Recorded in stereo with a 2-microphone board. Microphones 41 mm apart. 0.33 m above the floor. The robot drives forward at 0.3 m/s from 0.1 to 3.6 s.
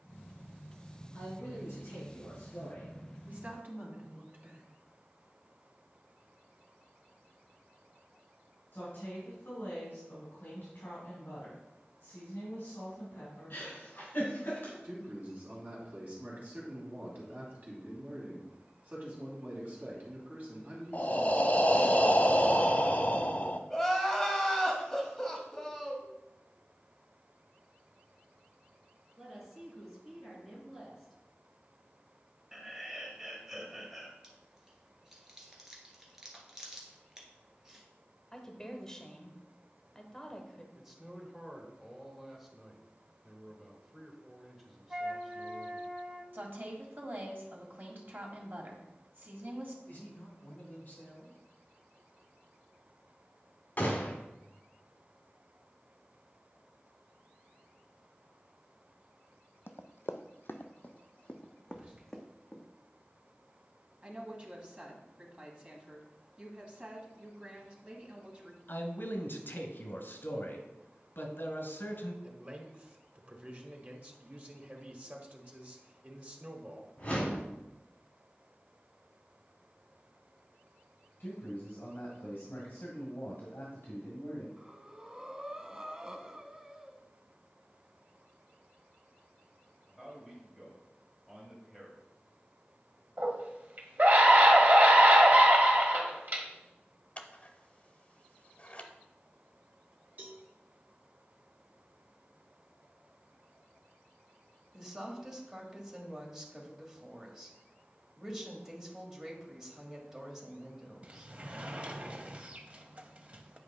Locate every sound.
1.1 s a man speaking: 75° left (ahead or behind), 4 m; by 2.9 s 70° left (ahead or behind), 4 m
3.2 s a woman speaking: 45° right (ahead or behind), 2 m; by 4.6 s 40° right (ahead or behind), 2.5 m
8.7 s a woman speaking: 55° left (ahead or behind), 2.5 m
13.5 s a giggle: 50° left (ahead or behind), 4 m
14.8 s a man speaking: 40° right (ahead or behind), 2.5 m
20.9 s breathing: 40° left (ahead or behind), 0.7 m
23.7 s crying: 10° left (ahead or behind), 1.4 m
29.2 s a woman speaking: 5° right (ahead or behind), 3.5 m
32.5 s laughter: 10° right (ahead or behind), 1.1 m
34.2 s chewing: 10° right (ahead or behind), 1.7 m
38.3 s a woman speaking: 15° left (ahead or behind), 0.8 m
40.8 s a man speaking: 10° right (ahead or behind), 1.5 m
44.9 s a flute: 35° right (ahead or behind), 0.8 m
46.3 s a woman speaking: 50° right (ahead or behind), 1.7 m
49.9 s a man speaking: 40° left (ahead or behind), 4 m
53.8 s a gunshot: 40° left (ahead or behind), 1.7 m
59.7 s running footsteps: 65° left (ahead or behind), 0.8 m; by 62.6 s 5° left (ahead or behind), 1.7 m
61.7 s whispering: 30° right (ahead or behind), 3 m
64.0 s a woman speaking: 25° right (ahead or behind), 1.9 m
68.7 s a man speaking: 55° left (ahead or behind), 1.5 m
72.2 s a man speaking: 35° right (ahead or behind), 1.1 m
77.0 s a whoosh: 35° left (ahead or behind), 2.5 m
81.2 s a man speaking: 55° left (ahead or behind), 1.5 m
84.6 s breathing: 15° right (ahead or behind), 0.7 m
89.9 s a man speaking: centre (ahead or behind), 1.9 m
93.2 s a scream: 45° right (ahead or behind), 1.4 m
97.2 s scissors: 30° left (ahead or behind), 0.7 m
100.2 s a cowbell: 40° right (ahead or behind), 2.5 m
104.7 s a woman speaking: 15° right (ahead or behind), 1.5 m
111.0 s a sliding door: 30° right (ahead or behind), 0.7 m